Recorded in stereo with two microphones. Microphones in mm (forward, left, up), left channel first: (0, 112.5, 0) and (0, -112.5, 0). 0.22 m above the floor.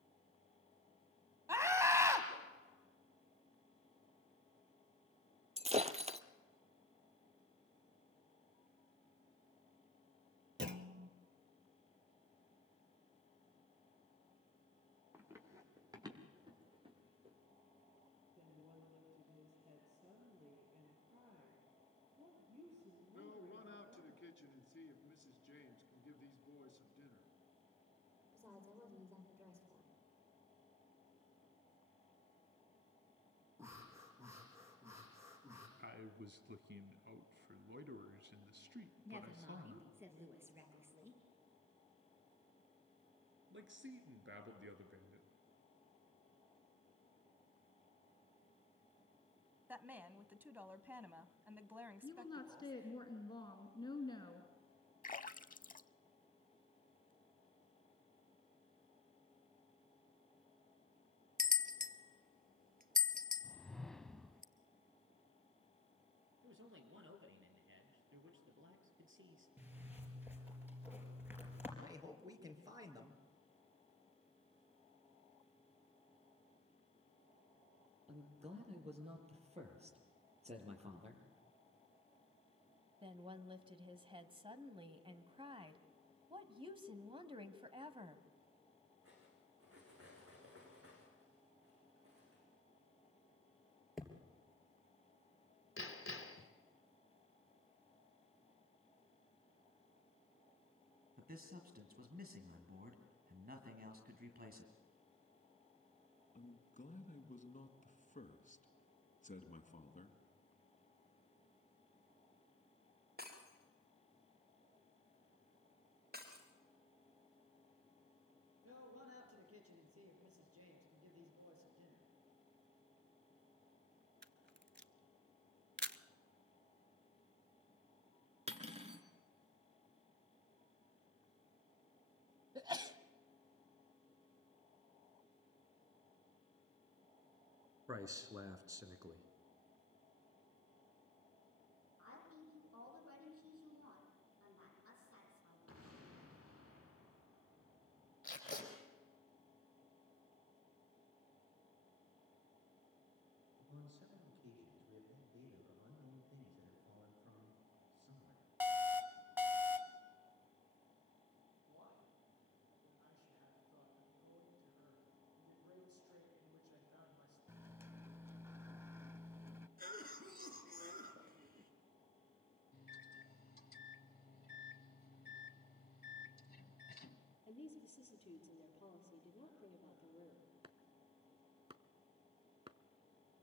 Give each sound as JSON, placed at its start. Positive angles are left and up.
{"t": 1.5, "sound": "a scream", "side_deg": -10, "distance_m": 1.8}
{"t": 5.6, "sound": "breaking glass", "side_deg": -30, "distance_m": 1.0}
{"t": 10.6, "sound": "a clunk", "side_deg": -50, "distance_m": 1.0}
{"t": 15.1, "sound": "running footsteps", "side_deg": -10, "distance_m": 4.0}
{"t": 18.4, "sound": "a woman speaking", "side_deg": -30, "distance_m": 6.0}
{"t": 23.1, "sound": "a man speaking", "side_deg": 50, "distance_m": 2.0}
{"t": 28.3, "sound": "a woman speaking", "side_deg": -10, "distance_m": 9.0}
{"t": 33.6, "sound": "breathing", "side_deg": -10, "distance_m": 5.0}
{"t": 35.8, "sound": "a man speaking", "side_deg": -50, "distance_m": 1.4}
{"t": 39.0, "sound": "a woman speaking", "side_deg": -10, "distance_m": 4.0}
{"t": 43.5, "sound": "a man speaking", "side_deg": -55, "distance_m": 3.0}
{"t": 49.7, "sound": "a woman speaking", "side_deg": -5, "distance_m": 1.1}
{"t": 52.0, "sound": "a woman speaking", "side_deg": 20, "distance_m": 2.5}
{"t": 55.0, "sound": "a splash", "side_deg": 35, "distance_m": 0.5}
{"t": 61.4, "sound": "a bell", "side_deg": -40, "distance_m": 0.9}
{"t": 63.4, "sound": "a whoosh", "side_deg": 0, "distance_m": 0.6}
{"t": 66.4, "sound": "a man speaking", "side_deg": -60, "distance_m": 4.0}
{"t": 69.6, "sound": "a zipper", "side_deg": -10, "distance_m": 4.5}
{"t": 71.8, "sound": "a man speaking", "side_deg": -15, "distance_m": 3.0}
{"t": 78.1, "sound": "a man speaking", "side_deg": -25, "distance_m": 4.5}
{"t": 83.0, "sound": "a woman speaking", "side_deg": -20, "distance_m": 1.3}
{"t": 89.0, "sound": "cutlery clinking", "side_deg": -65, "distance_m": 10.0}
{"t": 94.0, "sound": "hammering", "side_deg": 0, "distance_m": 3.0}
{"t": 95.8, "sound": "hammering", "side_deg": 60, "distance_m": 2.5}
{"t": 101.2, "sound": "a man speaking", "side_deg": -40, "distance_m": 2.0}
{"t": 106.3, "sound": "a man speaking", "side_deg": 35, "distance_m": 2.0}
{"t": 113.2, "sound": "breaking glass", "side_deg": -40, "distance_m": 5.5}
{"t": 118.6, "sound": "a man speaking", "side_deg": -75, "distance_m": 5.0}
{"t": 124.2, "sound": "a camera shutter", "side_deg": -45, "distance_m": 0.7}
{"t": 128.5, "sound": "cutlery clinking", "side_deg": -25, "distance_m": 1.7}
{"t": 132.6, "sound": "a sneeze", "side_deg": -20, "distance_m": 1.0}
{"t": 137.9, "sound": "a man speaking", "side_deg": -15, "distance_m": 2.5}
{"t": 142.0, "sound": "a woman speaking", "side_deg": -70, "distance_m": 8.5}
{"t": 145.7, "sound": "an explosion", "side_deg": -80, "distance_m": 9.0}
{"t": 148.2, "sound": "tape being pulled", "side_deg": 35, "distance_m": 5.0}
{"t": 153.6, "sound": "a man speaking", "side_deg": -50, "distance_m": 9.5}
{"t": 158.6, "sound": "an alarm", "side_deg": -10, "distance_m": 1.5}
{"t": 161.7, "sound": "a man speaking", "side_deg": -80, "distance_m": 9.5}
{"t": 167.5, "sound": "a microwave", "side_deg": -10, "distance_m": 0.7}
{"t": 169.8, "sound": "a cough", "side_deg": -40, "distance_m": 3.5}
{"t": 172.7, "sound": "a microwave", "side_deg": 45, "distance_m": 1.3}
{"t": 177.5, "sound": "a woman speaking", "side_deg": 25, "distance_m": 5.5}
{"t": 180.6, "sound": "chopping", "side_deg": -20, "distance_m": 0.6}